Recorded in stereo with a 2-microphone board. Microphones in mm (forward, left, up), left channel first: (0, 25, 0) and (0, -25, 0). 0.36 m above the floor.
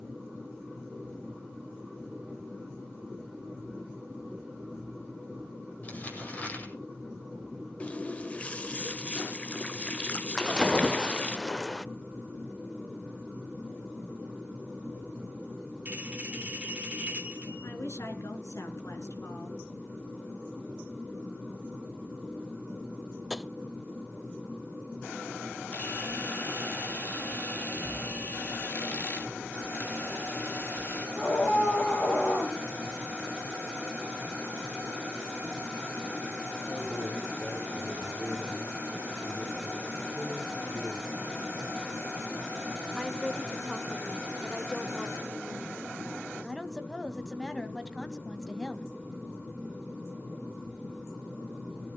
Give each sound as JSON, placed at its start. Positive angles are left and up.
{"t": 5.8, "sound": "crumpling", "side_deg": 35, "distance_m": 7.5}
{"t": 7.8, "sound": "a running tap", "side_deg": 25, "distance_m": 0.6}
{"t": 10.4, "sound": "a splash", "side_deg": 15, "distance_m": 0.7}
{"t": 15.8, "sound": "a bell", "side_deg": -30, "distance_m": 2.0}
{"t": 17.6, "sound": "a woman speaking", "side_deg": 75, "distance_m": 3.5}
{"t": 23.3, "sound": "tapping", "side_deg": -5, "distance_m": 0.7}
{"t": 25.7, "sound": "a camera shutter", "side_deg": 35, "distance_m": 6.0}
{"t": 31.1, "sound": "a scream", "side_deg": 30, "distance_m": 6.5}
{"t": 36.7, "sound": "a man speaking", "side_deg": 80, "distance_m": 8.5}
{"t": 43.0, "sound": "a woman speaking", "side_deg": -5, "distance_m": 1.2}
{"t": 46.4, "sound": "a woman speaking", "side_deg": 10, "distance_m": 2.0}